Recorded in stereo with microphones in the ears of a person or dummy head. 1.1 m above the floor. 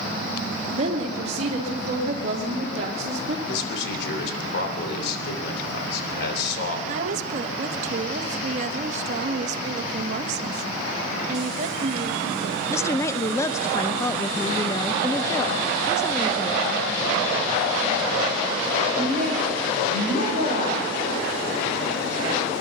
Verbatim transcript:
Then they proceeded to fill her bosom with darkness with This procedure is properly stigmatized as soft. I was put with two or three other strong, useful looking morsels. And you got me. Mister Knightley loves to find fault with me, you know, and would joke. That's all you think.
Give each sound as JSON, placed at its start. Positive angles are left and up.
{"t": 0.7, "sound": "a woman speaking", "side_deg": -40, "distance_m": 3.0}
{"t": 3.5, "sound": "a man speaking", "side_deg": 65, "distance_m": 3.0}
{"t": 6.9, "sound": "a woman speaking", "side_deg": -40, "distance_m": 1.3}
{"t": 12.7, "sound": "a woman speaking", "side_deg": 15, "distance_m": 0.5}
{"t": 18.9, "sound": "a woman speaking", "side_deg": 55, "distance_m": 4.5}